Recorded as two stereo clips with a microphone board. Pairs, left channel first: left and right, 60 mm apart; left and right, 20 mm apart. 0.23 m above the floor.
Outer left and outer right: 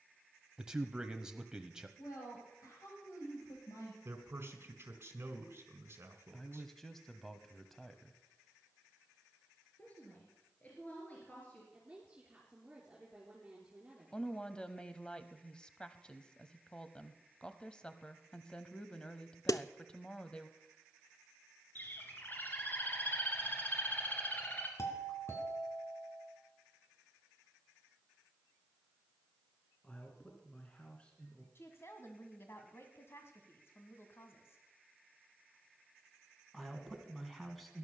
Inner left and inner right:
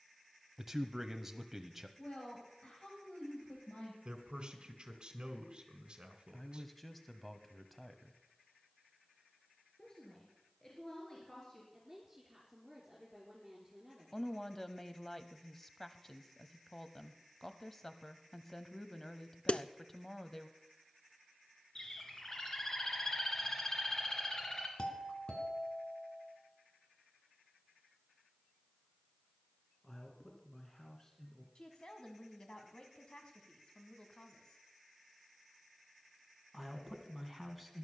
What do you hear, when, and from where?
0.6 s a man speaking: 15° right (ahead or behind), 0.9 m
2.0 s a woman speaking: 80° left, 9.5 m
4.0 s a man speaking: 40° right (ahead or behind), 2.0 m
6.3 s a man speaking: 5° left (ahead or behind), 1.2 m
9.8 s a woman speaking: 25° left (ahead or behind), 4 m
11.7 s a woman speaking: 15° right (ahead or behind), 3.5 m
14.1 s a woman speaking: 15° left (ahead or behind), 1.0 m
19.5 s a snare drum: 75° left (ahead or behind), 0.6 m
21.8 s a bird: 35° left (ahead or behind), 2.5 m
24.8 s a doorbell: 50° left (ahead or behind), 3 m
29.8 s a man speaking: 20° left (ahead or behind), 2.5 m
31.6 s a woman speaking: 45° left (ahead or behind), 1.7 m
36.5 s a man speaking: centre (ahead or behind), 2.5 m